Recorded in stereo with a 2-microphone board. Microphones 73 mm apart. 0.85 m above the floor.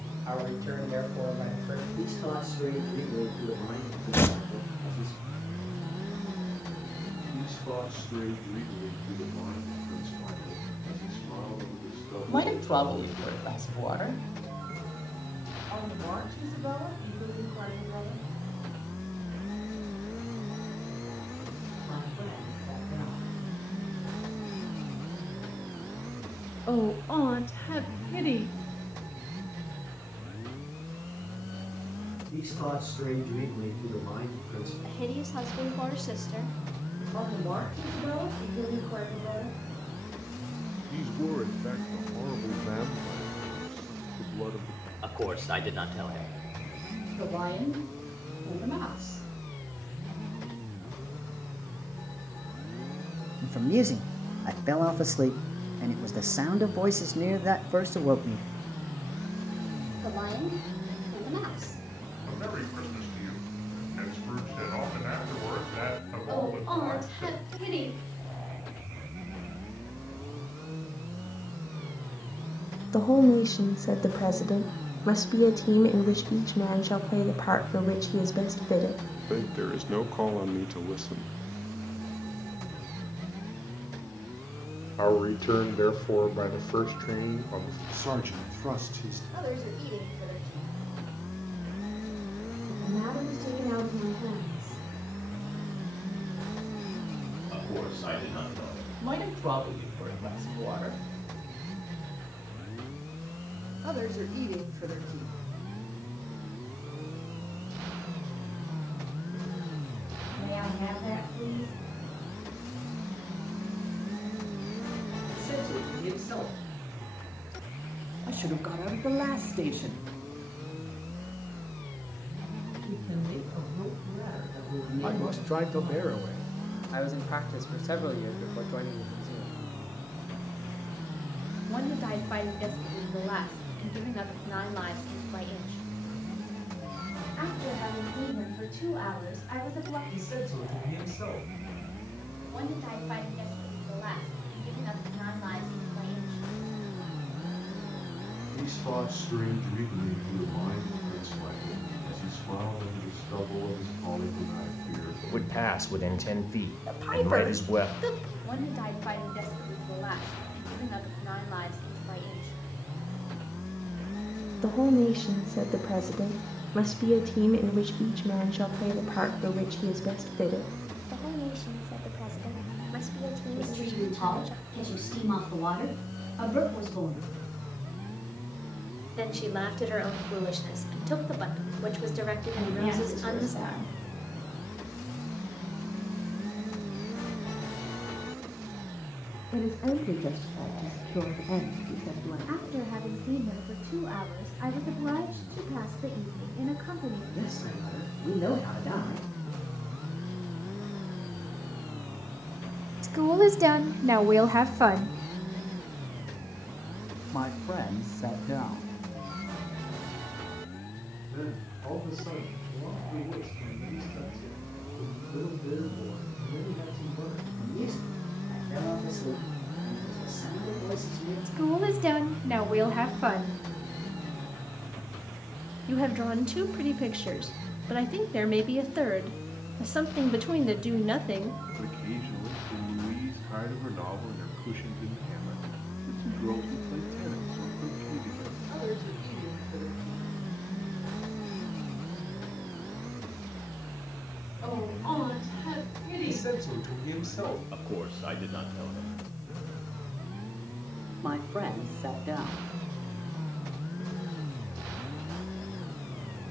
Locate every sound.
0.2 s a man speaking: 50° right (ahead or behind), 5.5 m; by 1.9 s 55° right (ahead or behind), 4.5 m
1.9 s a man speaking: 30° left (ahead or behind), 9 m
4.1 s tearing paper: 30° left (ahead or behind), 0.9 m
7.3 s a man speaking: 15° left (ahead or behind), 9.5 m
12.3 s a man speaking: 65° left (ahead or behind), 2 m
15.7 s a woman speaking: 70° right (ahead or behind), 5.5 m
21.9 s a man speaking: 30° left (ahead or behind), 8.5 m
26.7 s a woman speaking: 30° left (ahead or behind), 1.0 m
32.3 s a man speaking: 25° left (ahead or behind), 8 m
34.8 s a woman speaking: 5° left (ahead or behind), 1.7 m
37.1 s a woman speaking: 5° right (ahead or behind), 4 m
40.9 s a man speaking: 10° left (ahead or behind), 0.8 m
45.0 s a man speaking: 30° right (ahead or behind), 2.5 m
47.2 s a woman speaking: 30° right (ahead or behind), 5 m
53.4 s a man speaking: 35° right (ahead or behind), 0.9 m
60.0 s a woman speaking: 65° right (ahead or behind), 3 m
62.3 s a man speaking: 15° right (ahead or behind), 5.5 m
66.3 s a woman speaking: centre (ahead or behind), 6 m
72.9 s a woman speaking: 50° left (ahead or behind), 1.1 m
79.3 s a man speaking: 10° right (ahead or behind), 1.0 m
85.0 s a man speaking: 70° left (ahead or behind), 1.3 m
87.9 s a man speaking: 35° right (ahead or behind), 1.9 m
89.3 s a woman speaking: 85° right, 3.5 m
92.7 s a woman speaking: 80° right, 4 m
97.5 s a man speaking: 15° left (ahead or behind), 6.5 m
99.0 s a man speaking: 80° right, 4 m
103.8 s a woman speaking: 45° right (ahead or behind), 2 m
110.4 s a woman speaking: 35° left (ahead or behind), 6.5 m
115.3 s a man speaking: 20° left (ahead or behind), 9.5 m
118.3 s a man speaking: 25° right (ahead or behind), 1.8 m
122.9 s a woman speaking: 75° right (ahead or behind), 5.5 m
125.0 s a man speaking: centre (ahead or behind), 1.6 m
126.9 s a man speaking: 50° left (ahead or behind), 1.4 m
131.7 s a woman speaking: 20° left (ahead or behind), 1.8 m
137.4 s a woman speaking: 20° left (ahead or behind), 7 m
140.1 s a man speaking: 35° left (ahead or behind), 8.5 m
142.5 s a woman speaking: 10° right (ahead or behind), 7 m
148.5 s a man speaking: 30° left (ahead or behind), 7 m
155.2 s a man speaking: 45° left (ahead or behind), 1.3 m
156.9 s a woman speaking: 5° right (ahead or behind), 1.8 m
158.4 s a woman speaking: 35° left (ahead or behind), 2.5 m
164.6 s a woman speaking: 5° left (ahead or behind), 1.1 m
171.1 s a woman speaking: 5° right (ahead or behind), 1.6 m
173.6 s a woman speaking: 20° left (ahead or behind), 7 m
179.2 s a woman speaking: 5° right (ahead or behind), 2.5 m
182.6 s a woman speaking: 10° left (ahead or behind), 9.5 m
189.5 s a woman speaking: 30° left (ahead or behind), 1.3 m
192.5 s a woman speaking: 30° right (ahead or behind), 1.6 m
197.3 s a man speaking: 35° left (ahead or behind), 2.5 m
203.0 s a woman speaking: 45° right (ahead or behind), 0.8 m
207.3 s a man speaking: 45° left (ahead or behind), 1.2 m
211.3 s a man speaking: 5° right (ahead or behind), 7.5 m
217.4 s a man speaking: 20° left (ahead or behind), 7.5 m
221.4 s a woman speaking: 15° right (ahead or behind), 1.7 m
225.9 s a woman speaking: 15° right (ahead or behind), 1.4 m
231.8 s a man speaking: 30° right (ahead or behind), 1.7 m
238.7 s a woman speaking: 75° right (ahead or behind), 4.5 m
244.6 s a woman speaking: 30° left (ahead or behind), 10 m
246.2 s a man speaking: 50° left (ahead or behind), 3 m
247.7 s a man speaking: 15° right (ahead or behind), 1.3 m
251.2 s a man speaking: 30° right (ahead or behind), 1.9 m